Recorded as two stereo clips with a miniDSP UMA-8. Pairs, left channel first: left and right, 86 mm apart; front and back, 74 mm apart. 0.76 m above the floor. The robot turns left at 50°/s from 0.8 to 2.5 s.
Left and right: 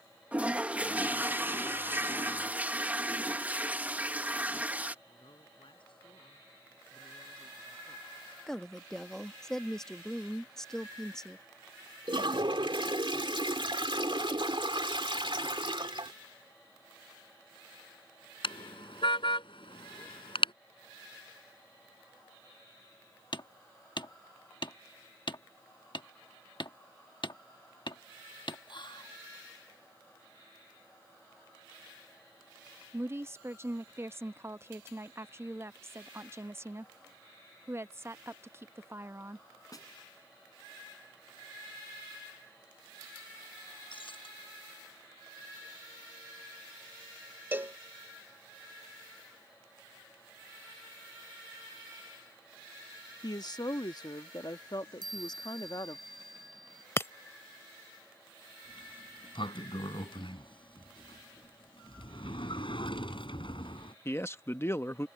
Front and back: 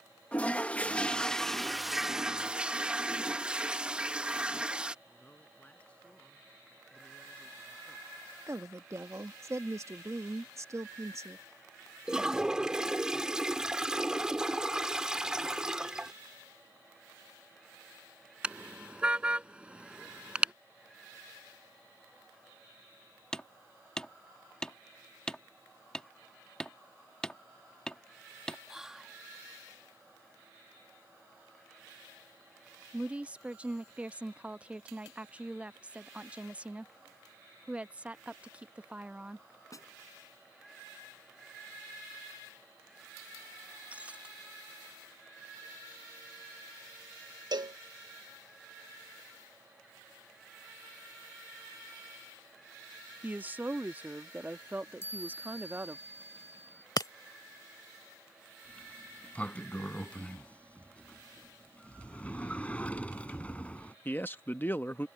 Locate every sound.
0.3 s a toilet flushing: 45° right; by 5.0 s 130° right
5.0 s a man speaking: 75° left
8.5 s a woman speaking: 170° left
12.1 s a toilet flushing: 100° right
18.4 s a car horn: 105° left
23.3 s hammering: 80° left
28.7 s whispering: 100° left
32.9 s a woman speaking: 120° right
39.7 s a snare drum: 40° left
43.9 s breaking glass: 110° left
47.5 s a cowbell: 155° right
53.2 s a woman speaking: 120° left
55.0 s a chime: 55° right
57.0 s breaking glass: 30° left
58.6 s a sliding door: 70° left
64.0 s a man speaking: 50° left